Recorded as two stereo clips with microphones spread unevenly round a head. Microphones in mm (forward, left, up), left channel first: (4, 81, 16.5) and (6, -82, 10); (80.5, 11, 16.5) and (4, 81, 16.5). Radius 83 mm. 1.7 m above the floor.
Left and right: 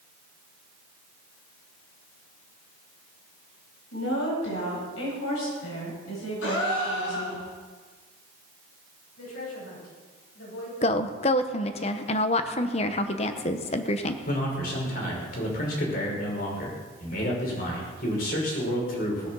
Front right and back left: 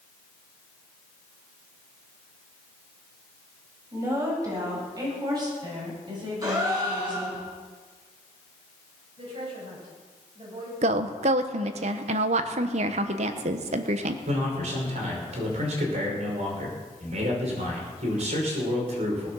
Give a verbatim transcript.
No doubt a horse fair is a very good example. The treasure hunt. The boy... Go, go with him, Mitya, and I'll watch from here how he dances, said Brushin. It went on for some time, till the prince could bear it no longer. He made up his mind. He would search the world through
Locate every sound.
3.9 s a woman speaking: 80° left, 7.5 m; by 7.4 s 100° left, 8.5 m
6.4 s a gasp: 85° left, 7 m
9.2 s a woman speaking: 105° left, 9.5 m
10.8 s a woman speaking: 140° left, 1.0 m
14.3 s a man speaking: 130° left, 5.5 m